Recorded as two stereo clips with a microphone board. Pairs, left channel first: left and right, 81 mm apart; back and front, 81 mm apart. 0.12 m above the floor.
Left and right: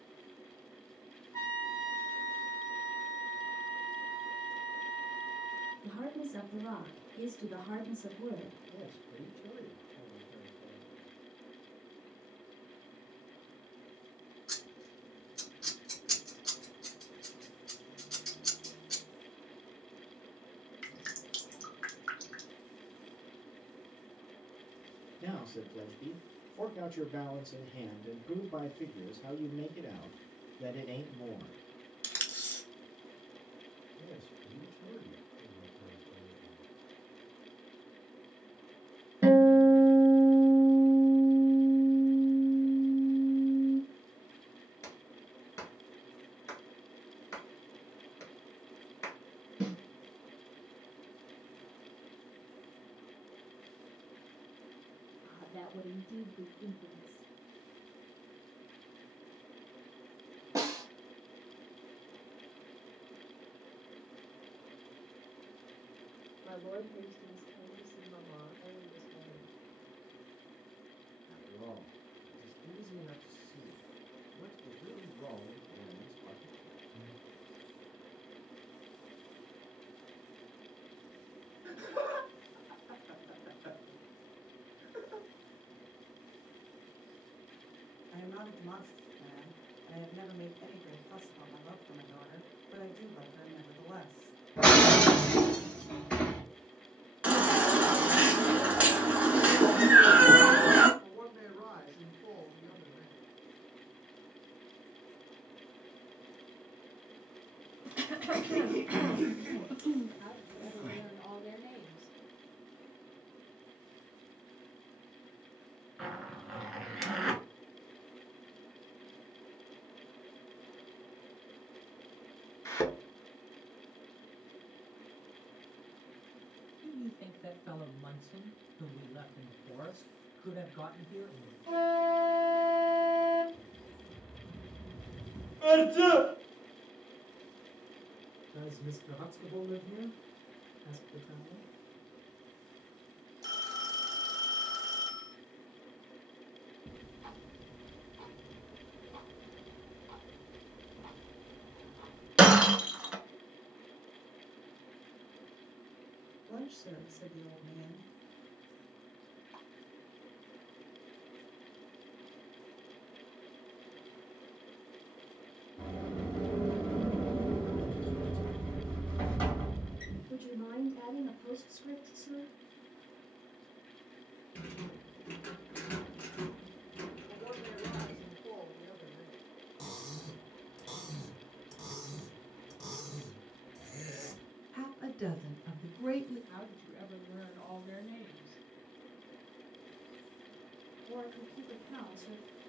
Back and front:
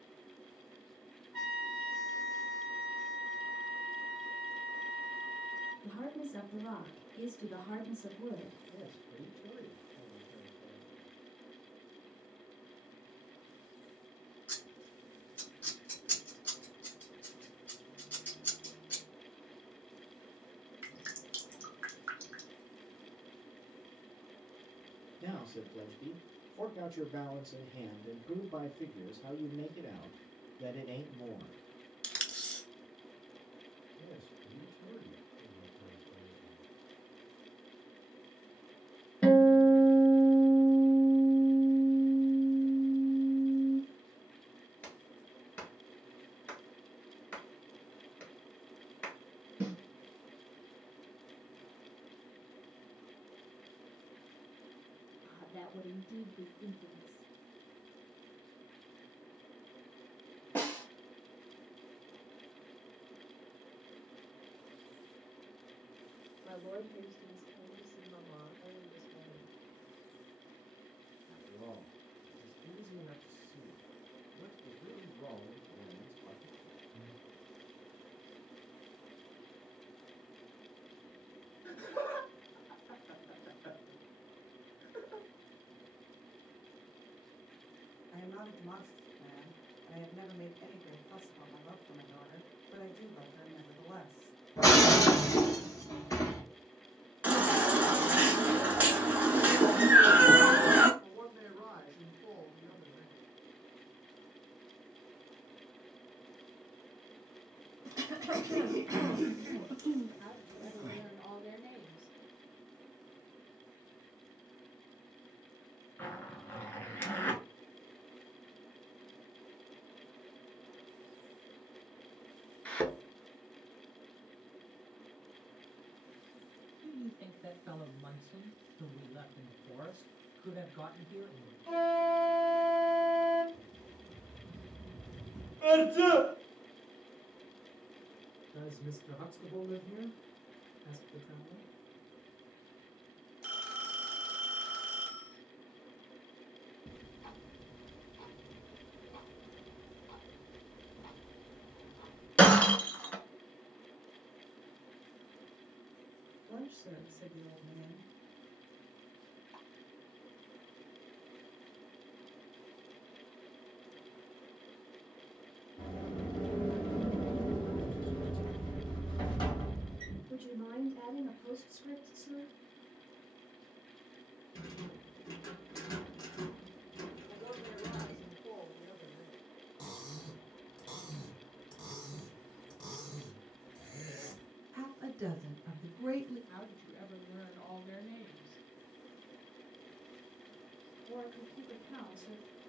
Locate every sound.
1.3 s a trumpet: 100° left, 1.0 m
5.8 s a woman speaking: 140° right, 1.9 m
8.7 s a man speaking: 95° left, 1.4 m
14.5 s scissors: 165° left, 1.4 m
20.8 s dripping: 25° left, 1.4 m
25.2 s a man speaking: 170° left, 2.5 m
32.0 s tape being pulled: 120° left, 0.6 m
34.0 s a man speaking: 175° left, 2 m
39.2 s a guitar: 115° right, 0.7 m
44.8 s a clap: 120° left, 1.2 m
49.6 s a snare drum: 25° right, 1.7 m
55.2 s a woman speaking: 135° left, 1.9 m
60.5 s a snare drum: 120° right, 1.1 m
66.4 s a woman speaking: 80° right, 1.5 m
71.3 s a man speaking: 30° left, 1.3 m
76.9 s breathing: 110° right, 0.9 m
81.7 s laughter: 135° right, 1.3 m
88.1 s a woman speaking: 165° left, 1.6 m
94.6 s breaking glass: 160° left, 1.0 m
97.2 s a baby crying: 40° right, 0.7 m
101.0 s a woman speaking: 35° left, 1.3 m
107.8 s throat clearing: 25° right, 0.9 m
110.2 s a woman speaking: 130° left, 2 m
116.0 s a zipper: 175° right, 0.8 m
122.7 s a thud: 115° left, 0.7 m
126.8 s a man speaking: 55° left, 1.2 m
131.7 s a flute: 90° right, 1.0 m
133.5 s a rattle: 130° left, 1.5 m
135.6 s a scream: 145° left, 1.1 m
138.5 s a woman speaking: 115° right, 1.4 m
143.4 s a phone ringing: 80° right, 1.1 m
146.9 s ticking: 170° right, 1.0 m
152.4 s breaking glass: 145° right, 0.7 m
156.5 s a woman speaking: 10° left, 1.1 m
159.5 s a camera shutter: straight behind, 2.5 m
165.8 s a sliding door: 165° left, 1.8 m
170.3 s a woman speaking: 55° right, 1.7 m
174.6 s a rattle: 155° left, 1.1 m
177.3 s a woman speaking: 160° left, 2.0 m
179.8 s cutlery clinking: 175° left, 2.0 m
184.7 s a woman speaking: 25° left, 1.3 m
186.5 s a woman speaking: 125° left, 1.5 m
191.1 s a woman speaking: 60° right, 1.4 m